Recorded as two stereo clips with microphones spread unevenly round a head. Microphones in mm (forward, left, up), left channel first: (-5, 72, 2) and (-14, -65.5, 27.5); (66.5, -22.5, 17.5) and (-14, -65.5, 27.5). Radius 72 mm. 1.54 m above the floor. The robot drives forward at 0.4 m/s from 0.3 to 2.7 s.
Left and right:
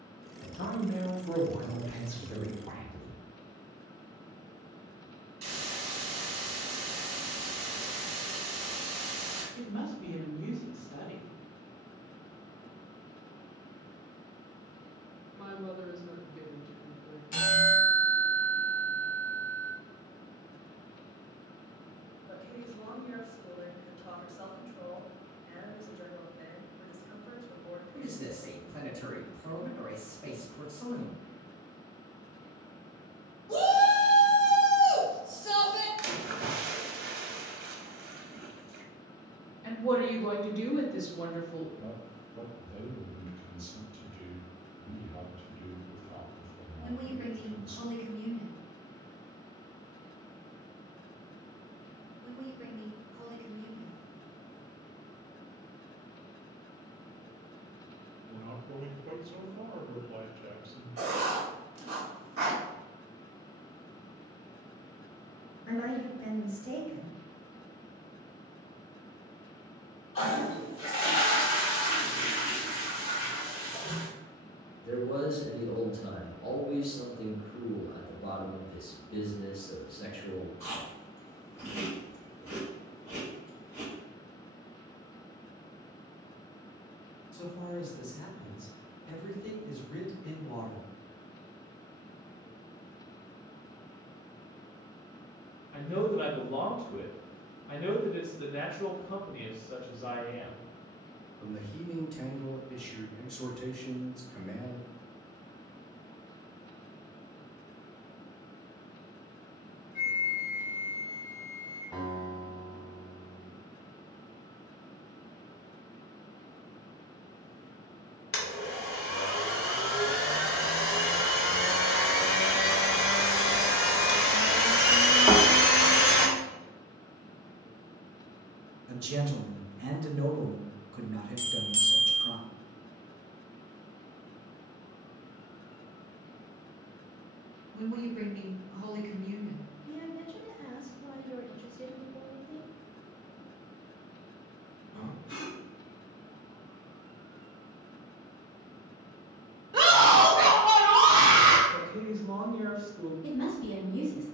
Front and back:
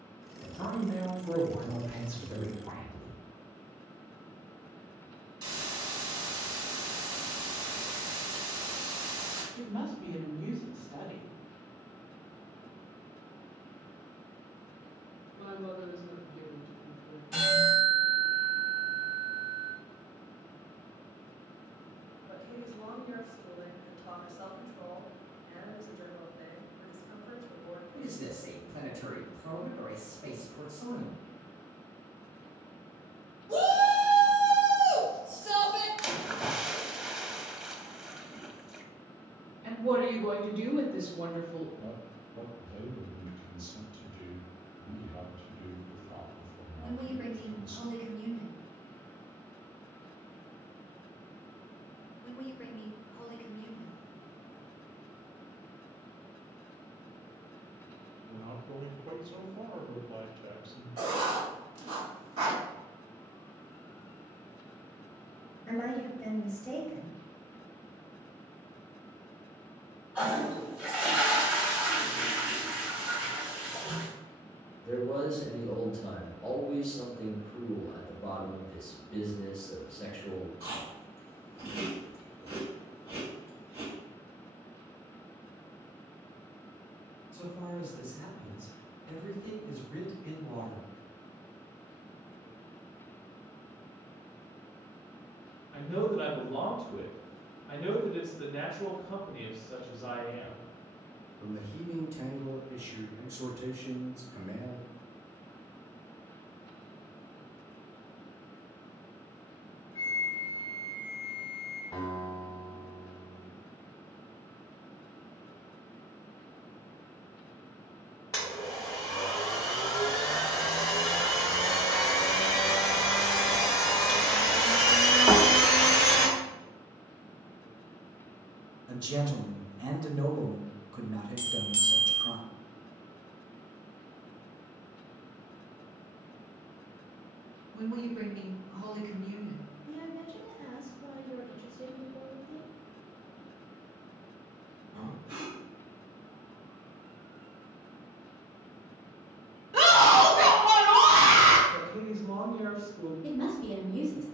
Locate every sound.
0.4 s a man speaking: 100° left, 0.9 m; by 3.1 s 140° left, 1.4 m
5.4 s a hiss: 125° right, 1.2 m
9.5 s a woman speaking: 150° left, 1.6 m
15.3 s a woman speaking: straight behind, 0.9 m
17.3 s a bell: 120° left, 1.0 m
22.2 s a woman speaking: 170° left, 1.9 m
27.9 s a man speaking: 175° right, 1.2 m
33.5 s a shout: 150° left, 2.0 m
36.0 s a splash: 65° right, 0.6 m
39.6 s a woman speaking: 155° left, 0.9 m
41.8 s a man speaking: 140° right, 1.7 m
46.8 s a woman speaking: 135° left, 1.1 m
52.2 s a woman speaking: 40° right, 0.6 m
58.3 s a man speaking: 115° right, 0.7 m
61.0 s writing: 140° right, 1.1 m
65.7 s a woman speaking: 105° left, 1.7 m
70.2 s a toilet flushing: 135° left, 1.2 m
74.8 s a man speaking: 100° left, 1.6 m
80.6 s chewing: 165° left, 1.9 m
87.3 s a man speaking: 145° left, 1.8 m
95.7 s a man speaking: 110° left, 1.8 m
101.4 s a man speaking: 175° left, 1.5 m
110.0 s a flute: 75° left, 0.7 m
111.9 s a guitar: 30° right, 1.2 m
118.3 s a blender: 100° left, 0.7 m
125.3 s a thud: 150° right, 1.1 m
128.9 s a man speaking: 110° right, 0.6 m
131.4 s a bell: 115° right, 0.7 m
137.7 s a woman speaking: 115° right, 1.0 m
139.8 s a woman speaking: 170° left, 1.0 m
144.9 s breathing: 150° left, 1.7 m
149.7 s a scream: 150° right, 1.3 m
151.7 s a woman speaking: 150° right, 1.1 m
153.2 s a woman speaking: 110° left, 1.7 m